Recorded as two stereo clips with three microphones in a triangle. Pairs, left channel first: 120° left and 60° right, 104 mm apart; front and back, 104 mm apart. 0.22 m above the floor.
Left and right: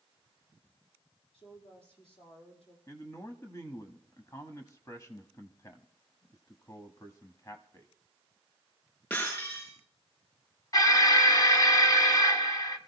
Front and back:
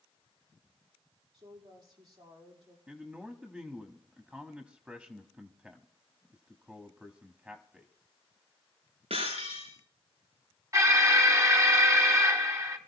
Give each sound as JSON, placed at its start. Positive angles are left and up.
{"t": 1.3, "sound": "a woman speaking", "azimuth_deg": 145, "distance_m": 6.0}
{"t": 2.9, "sound": "a man speaking", "azimuth_deg": 115, "distance_m": 1.1}
{"t": 9.1, "sound": "breaking glass", "azimuth_deg": -175, "distance_m": 7.5}
{"t": 10.7, "sound": "an alarm", "azimuth_deg": 140, "distance_m": 1.1}